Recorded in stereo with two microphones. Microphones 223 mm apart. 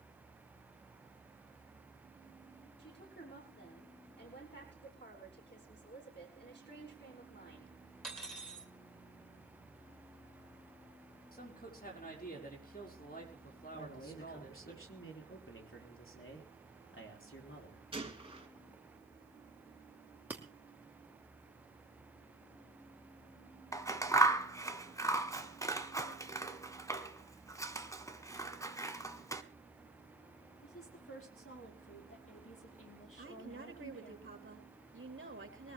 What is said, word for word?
She took her muff then, and went back to the parlor to kiss Miss Elizabeth in a strange frame of mind. Some cooks have an idea that it kills the life of a flower to scald. The conversation made an opening for him to say, "I asked your mother." This is the first solid fruit that babies of English. I cannot agree with you, Papa. You know I cannot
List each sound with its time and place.
2.8 s a woman speaking: 50° left (ahead or behind), 8 m
8.0 s cutlery clinking: 5° left (ahead or behind), 3 m
11.3 s a man speaking: 40° left (ahead or behind), 6 m
13.7 s a man speaking: 65° left (ahead or behind), 4 m
17.9 s a gunshot: 25° right (ahead or behind), 2.5 m
20.3 s breaking glass: 5° right (ahead or behind), 2.5 m
23.7 s scissors: 15° left (ahead or behind), 1.1 m
30.6 s a woman speaking: 75° left (ahead or behind), 5.5 m
33.2 s a woman speaking: 65° right (ahead or behind), 3.5 m